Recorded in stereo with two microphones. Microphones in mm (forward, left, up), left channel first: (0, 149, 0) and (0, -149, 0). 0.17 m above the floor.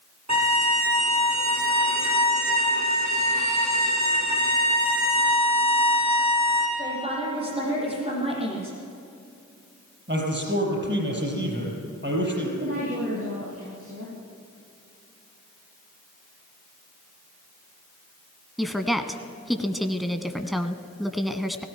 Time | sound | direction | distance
0.3 | a violin | 65° right (ahead or behind) | 3 m
6.8 | a woman speaking | 20° right (ahead or behind) | 7.5 m
10.1 | a man speaking | 40° right (ahead or behind) | 5.5 m
12.6 | a woman speaking | 50° right (ahead or behind) | 5.5 m
18.6 | a woman speaking | centre (ahead or behind) | 1.1 m